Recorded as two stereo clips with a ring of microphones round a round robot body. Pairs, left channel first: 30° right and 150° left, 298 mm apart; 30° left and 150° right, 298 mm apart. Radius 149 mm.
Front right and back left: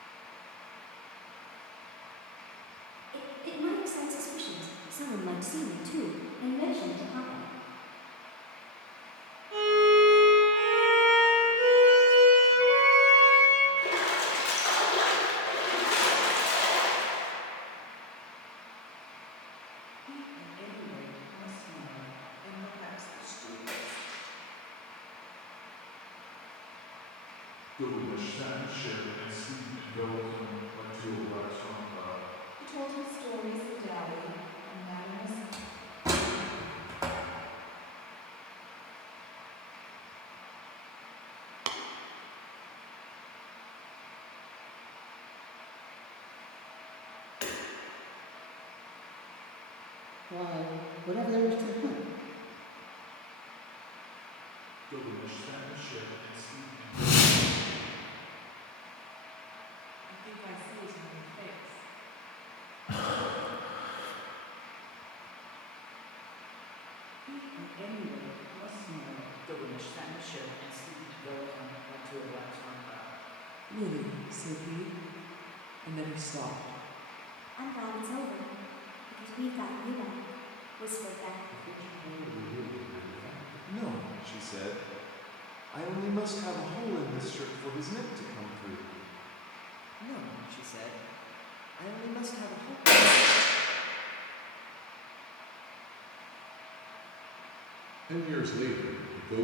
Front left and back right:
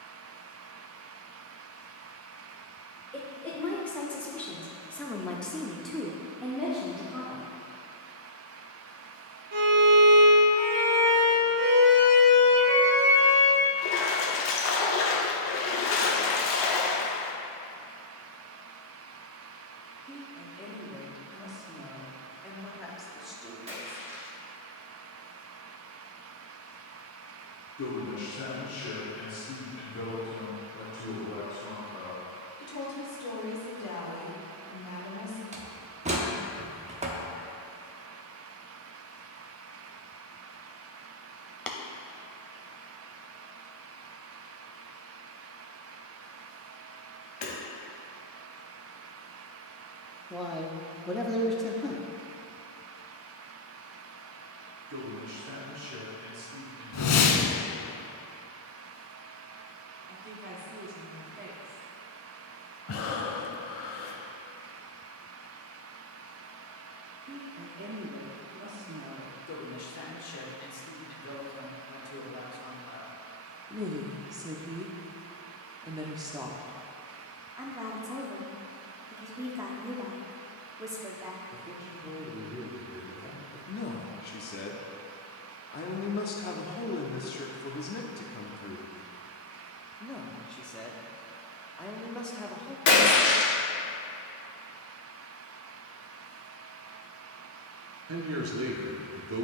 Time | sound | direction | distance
3.1 | a woman speaking | 115° left | 1.7 m
9.5 | a violin | 165° right | 1.6 m
13.8 | a splash | 10° left | 1.2 m
20.1 | a woman speaking | 65° right | 1.1 m
23.7 | a splash | 120° right | 1.4 m
27.8 | a man speaking | 5° left | 1.5 m
32.6 | a woman speaking | 10° left | 1.5 m
35.5 | a door slam | 150° right | 0.7 m
41.7 | tapping | 115° left | 0.5 m
47.4 | hammering | 35° right | 1.4 m
50.3 | a man speaking | 120° left | 0.6 m
54.9 | a man speaking | 150° right | 1.5 m
56.9 | a whoosh | straight ahead | 1.0 m
60.1 | a woman speaking | 165° right | 1.0 m
62.9 | breathing | 15° right | 0.9 m
67.3 | a woman speaking | 165° right | 0.7 m
69.5 | a man speaking | 60° left | 1.4 m
73.7 | a woman speaking | 150° left | 0.6 m
77.6 | a woman speaking | 85° right | 0.9 m
81.5 | a man speaking | 140° left | 1.5 m
83.7 | a man speaking | 60° left | 0.7 m
90.0 | a man speaking | 55° right | 0.7 m
92.9 | a splash | 10° right | 1.7 m
98.1 | a man speaking | 165° right | 0.8 m